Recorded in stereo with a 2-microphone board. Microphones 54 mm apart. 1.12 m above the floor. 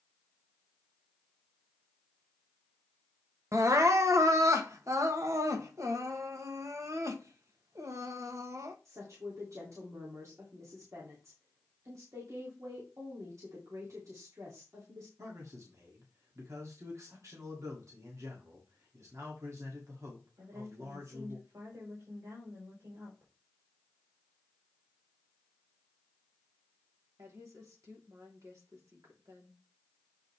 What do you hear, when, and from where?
3.5 s crying: 70° right (ahead or behind), 1.1 m
8.8 s a woman speaking: 70° right (ahead or behind), 2.5 m
15.2 s a man speaking: 70° right (ahead or behind), 2.5 m
20.4 s a woman speaking: 75° right (ahead or behind), 4 m
27.2 s a woman speaking: 75° right (ahead or behind), 3 m